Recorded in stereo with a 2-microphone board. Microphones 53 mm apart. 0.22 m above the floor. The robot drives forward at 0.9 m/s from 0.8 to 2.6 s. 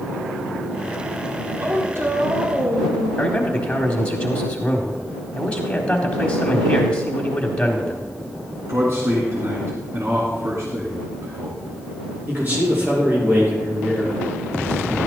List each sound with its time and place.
1.6 s a woman speaking: 60° right (ahead or behind), 6 m; by 3.1 s 50° right (ahead or behind), 6.5 m
3.2 s a man speaking: 20° left (ahead or behind), 1.0 m
8.7 s a man speaking: 60° right (ahead or behind), 2 m
12.3 s a man speaking: 30° right (ahead or behind), 6 m